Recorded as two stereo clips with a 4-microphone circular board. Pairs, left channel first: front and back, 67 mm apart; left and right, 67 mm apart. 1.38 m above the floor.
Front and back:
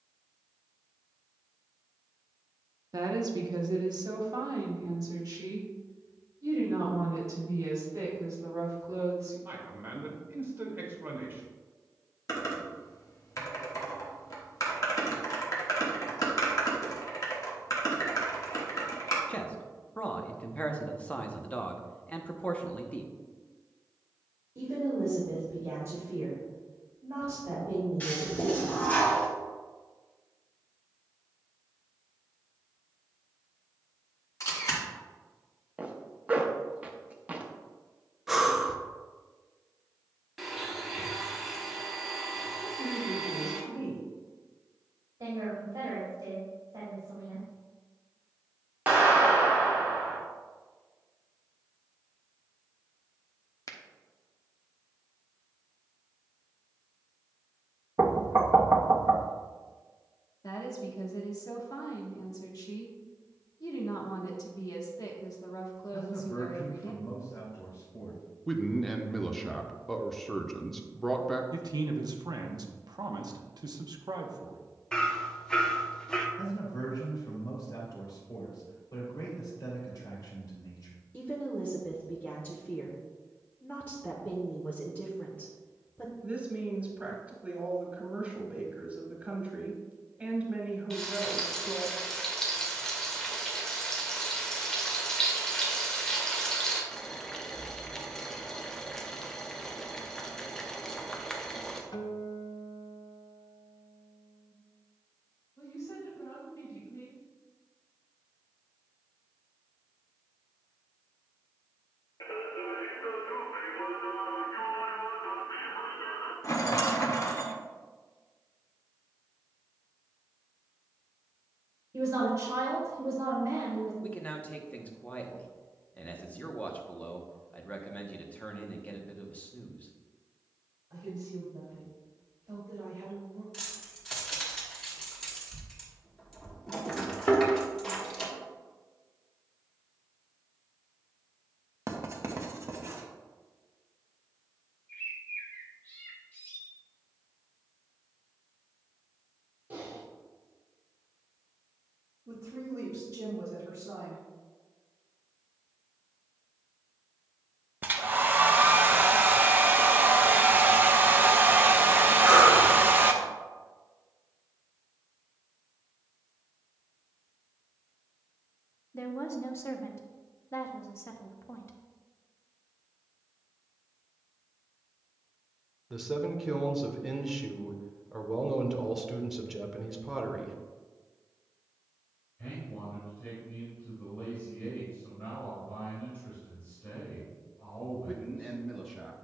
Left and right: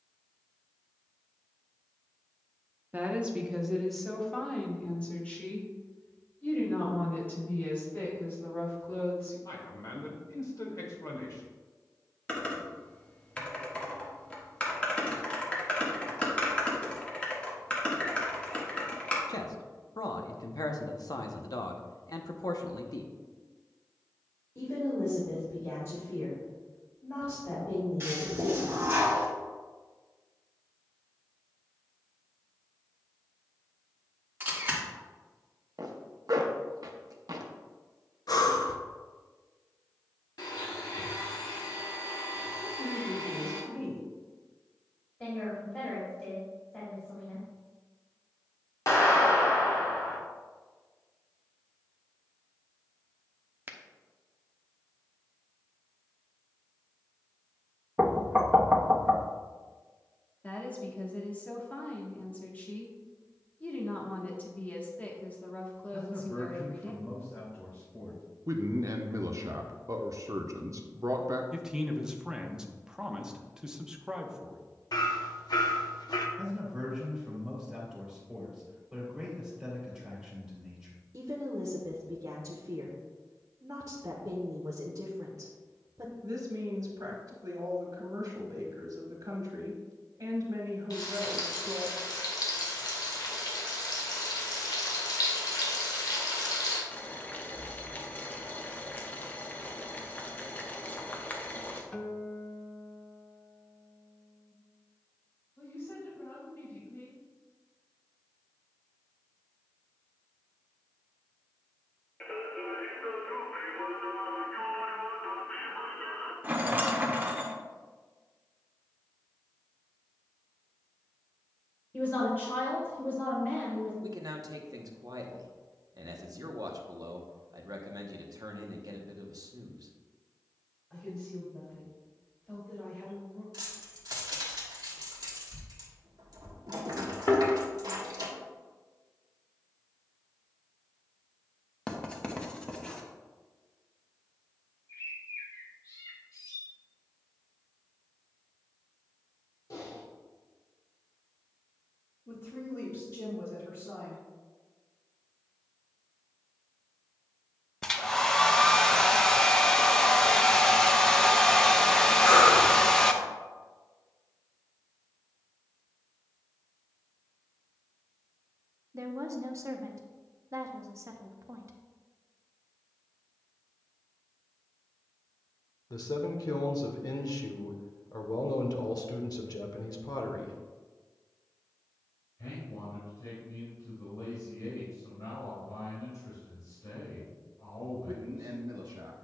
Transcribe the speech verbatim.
"That is because it is so fine," answered she. "You do not want it to be as thick as the rough clothes you—" I commanded instant explanation. Chest. Broad in comparison to the size of the dog, and proportionally deep. Even Elizabeth began to fear. Not that Bingley was a gentleman. What do you think it is to be? "Then your confederates did," said Miss Selina. "That is because it is so fine," answered she. "You do not want it to be as thick as the rough As a clothes you wear virgin every day." from most outdoor sport, Whidden and Millishap, our surgeons, brought back fifteen of his friends promised to subscribe for it. As a virgin from most outdoor sports, but a great aesthetic attraction to nature. Even Elizabeth began to fear. Not that Bingley was indifferent, but This means practically all the commercial bakers of the country and many hotels who are Well, you said to put up with me. Do you hate He was not a child, he was not a man, he was We can now take things quietly, and as it's your watch below, I'd recommend you to turn in and get a bit of a snooze. I concealed nothing. Felt that I had a ro- With three leaps, Jim was at her side. There was no servant. That was a settled point. The seven kilns of Enshu are well known to all students of Japanese pottery. Hank wanted to take me to the Lazy Eight, so now I'll buy an interest and stay. Always. Whidden and Millishap,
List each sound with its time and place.
2.9 s a woman speaking: 150° right, 0.8 m; by 9.3 s 145° left, 4 m
9.4 s a man speaking: 125° left, 1.6 m
12.3 s typing on a keyboard: 20° left, 1.4 m
19.3 s a man speaking: 70° left, 0.8 m
24.6 s a woman speaking: 140° left, 2.5 m
28.0 s a toilet flushing: 55° right, 1.6 m
34.4 s a camera shutter: 30° right, 1.5 m
35.8 s a zipper: 110° right, 0.8 m
38.3 s breathing: 95° left, 0.6 m
40.4 s a blender: 95° left, 1.3 m
42.6 s a woman speaking: 5° right, 2.0 m
45.2 s a woman speaking: 155° left, 2.5 m
48.9 s a clap: 115° left, 2.5 m
53.7 s a finger snap: 30° right, 0.7 m
58.0 s knocking: 155° right, 0.9 m
60.4 s a woman speaking: 25° left, 1.3 m
65.9 s a man speaking: 35° left, 2.5 m
68.5 s a man speaking: 85° right, 0.6 m
71.5 s a man speaking: 170° right, 0.8 m
74.9 s hammering: 80° left, 0.8 m
76.4 s a man speaking: straight ahead, 2.5 m
81.1 s a woman speaking: 65° right, 0.9 m
86.2 s a woman speaking: 110° right, 1.4 m
90.9 s frying: 80° left, 1.4 m
96.9 s boiling: 75° left, 0.8 m
101.9 s a guitar: 20° left, 0.5 m
105.6 s a woman speaking: 40° left, 1.8 m
112.2 s singing: 15° left, 1.2 m
116.4 s a rattle: 30° right, 0.7 m
121.9 s a woman speaking: 145° left, 1.4 m
124.0 s a man speaking: 65° right, 0.8 m
130.9 s a woman speaking: 165° left, 2.5 m
133.5 s keys jangling: 80° right, 1.4 m
137.3 s a thud: 50° left, 1.6 m
141.9 s writing: 160° left, 0.9 m
144.9 s a bird: 65° left, 1.7 m
149.7 s typing on a keyboard: 120° left, 2.5 m
152.3 s a woman speaking: 140° left, 1.6 m
157.8 s a hair dryer: 160° left, 0.5 m
162.2 s breathing: 115° left, 1.5 m
168.9 s a woman speaking: 50° right, 0.8 m
175.9 s a man speaking: 95° left, 1.0 m
182.4 s a man speaking: 65° left, 2.5 m
188.1 s a man speaking: 85° right, 0.8 m